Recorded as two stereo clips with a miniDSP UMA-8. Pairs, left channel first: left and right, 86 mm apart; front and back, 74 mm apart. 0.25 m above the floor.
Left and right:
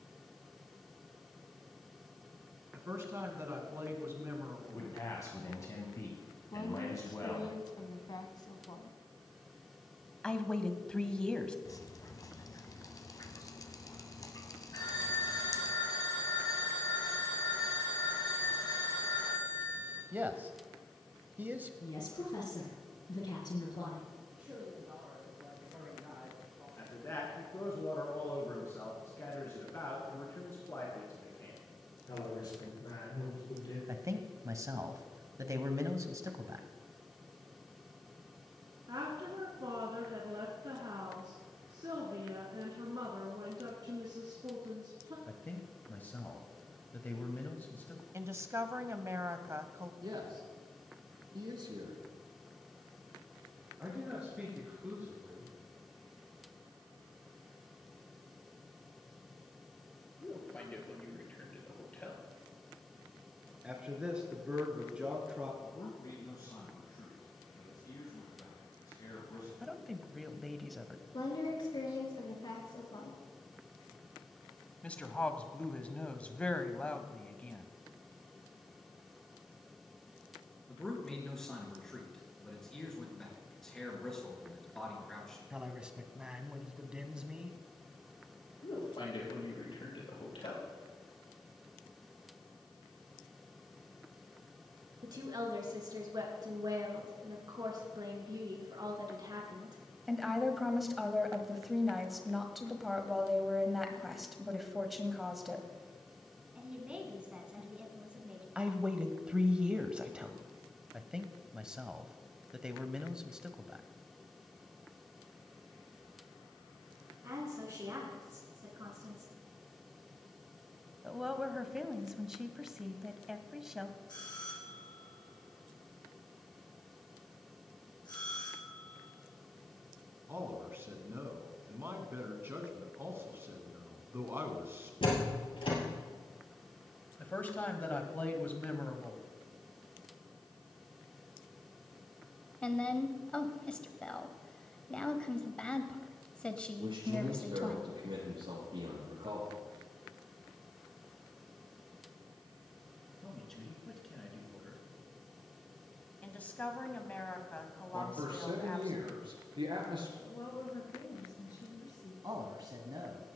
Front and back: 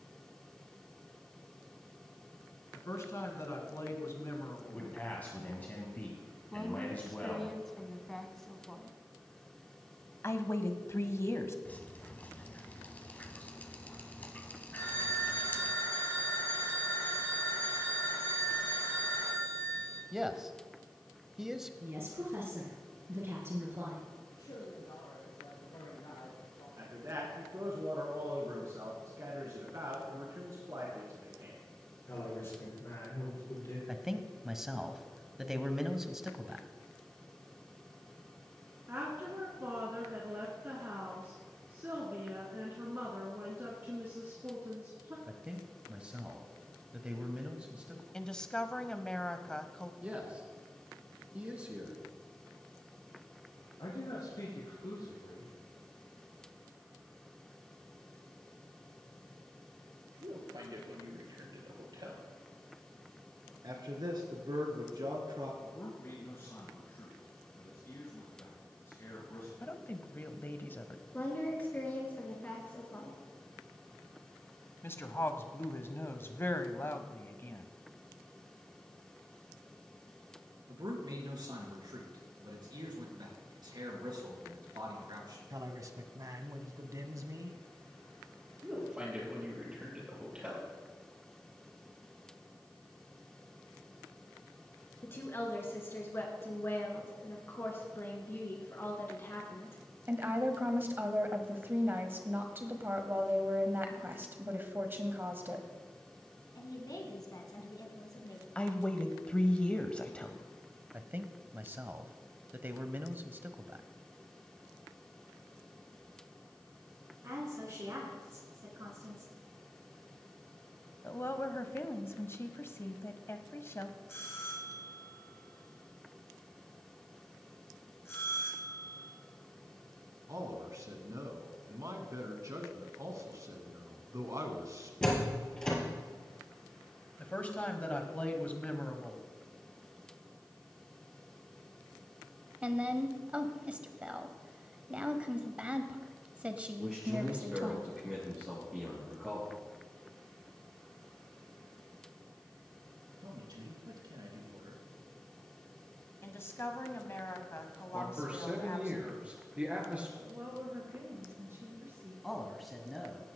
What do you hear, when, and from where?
2.7 s a man speaking: 40° right, 3 m
4.7 s a man speaking: 60° left, 2.0 m
6.5 s a woman speaking: 85° left, 1.5 m
10.2 s a woman speaking: 15° left, 1.2 m
11.7 s dripping: 60° left, 1.1 m
14.7 s a phone ringing: 60° left, 6.5 m
20.1 s a man speaking: 105° right, 1.0 m
21.8 s a woman speaking: 125° left, 3.5 m
24.3 s a man speaking: 15° right, 5 m
26.8 s a man speaking: 145° left, 3 m
32.1 s a man speaking: 55° left, 8 m
33.9 s a man speaking: 100° right, 1.3 m
38.9 s a woman speaking: 120° right, 2.5 m
45.3 s a man speaking: 125° left, 1.3 m
48.1 s a woman speaking: 70° right, 1.0 m
50.0 s a man speaking: 110° right, 3.5 m
53.8 s a man speaking: 15° right, 3.5 m
60.2 s a man speaking: 165° left, 4 m
63.6 s a man speaking: 165° right, 3 m
65.6 s a man speaking: 50° left, 4 m
69.6 s a woman speaking: straight ahead, 1.2 m
71.1 s a woman speaking: 65° left, 4.5 m
74.8 s a woman speaking: 25° left, 1.2 m
80.7 s a man speaking: 175° left, 4 m
85.5 s a man speaking: 165° right, 1.5 m
88.6 s a man speaking: 105° left, 6 m
95.0 s a woman speaking: 55° right, 3.5 m
100.1 s a woman speaking: straight behind, 1.4 m
106.5 s a woman speaking: 15° right, 3 m
108.5 s a woman speaking: 35° right, 0.9 m
110.9 s a man speaking: 160° right, 1.0 m
117.2 s a woman speaking: 140° right, 3 m
121.0 s a woman speaking: 10° right, 1.2 m
124.1 s a bell: 55° left, 3.5 m
130.3 s a man speaking: 145° right, 2 m
135.0 s a door slam: 80° left, 4 m
137.2 s a man speaking: 45° left, 1.6 m
142.6 s a woman speaking: 145° left, 1.0 m
146.8 s a man speaking: 95° right, 5.5 m
153.2 s a man speaking: 175° left, 4 m
156.2 s a woman speaking: 30° left, 1.7 m
157.9 s a man speaking: 110° right, 3.5 m
160.2 s a woman speaking: 125° left, 4 m
162.2 s a man speaking: 90° right, 1.4 m